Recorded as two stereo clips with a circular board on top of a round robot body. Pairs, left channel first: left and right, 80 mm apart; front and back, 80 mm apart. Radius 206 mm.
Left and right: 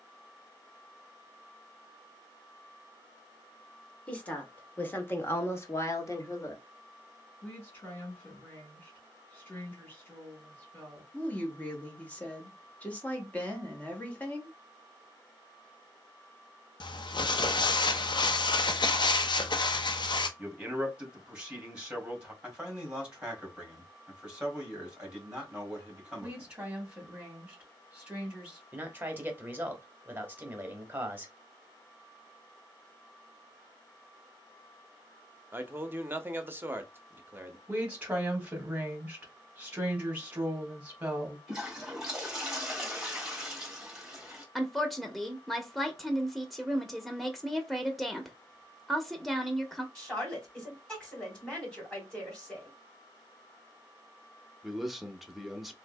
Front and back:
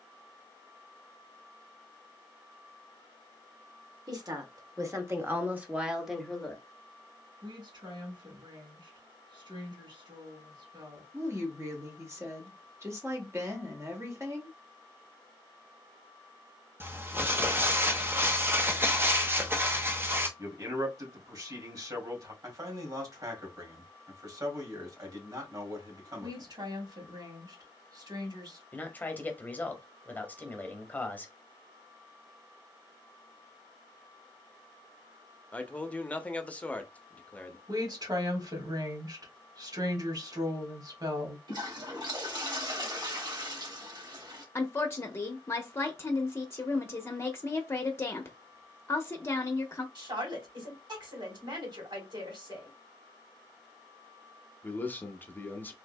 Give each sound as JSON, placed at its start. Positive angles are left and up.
{"t": 4.1, "sound": "a woman speaking", "azimuth_deg": 160, "distance_m": 1.7}
{"t": 7.4, "sound": "a woman speaking", "azimuth_deg": 165, "distance_m": 2.5}
{"t": 11.1, "sound": "a woman speaking", "azimuth_deg": 150, "distance_m": 1.7}
{"t": 16.8, "sound": "crumpling", "azimuth_deg": 115, "distance_m": 0.6}
{"t": 20.4, "sound": "a man speaking", "azimuth_deg": -160, "distance_m": 2.0}
{"t": 22.4, "sound": "a man speaking", "azimuth_deg": -165, "distance_m": 2.0}
{"t": 26.2, "sound": "a woman speaking", "azimuth_deg": -160, "distance_m": 2.0}
{"t": 28.7, "sound": "a man speaking", "azimuth_deg": -45, "distance_m": 1.2}
{"t": 35.5, "sound": "a man speaking", "azimuth_deg": -55, "distance_m": 0.9}
{"t": 37.7, "sound": "a woman speaking", "azimuth_deg": -160, "distance_m": 1.8}
{"t": 41.5, "sound": "a toilet flushing", "azimuth_deg": -170, "distance_m": 2.0}
{"t": 44.5, "sound": "a woman speaking", "azimuth_deg": 0, "distance_m": 0.9}
{"t": 50.0, "sound": "a woman speaking", "azimuth_deg": 170, "distance_m": 2.5}
{"t": 54.6, "sound": "a man speaking", "azimuth_deg": -5, "distance_m": 0.9}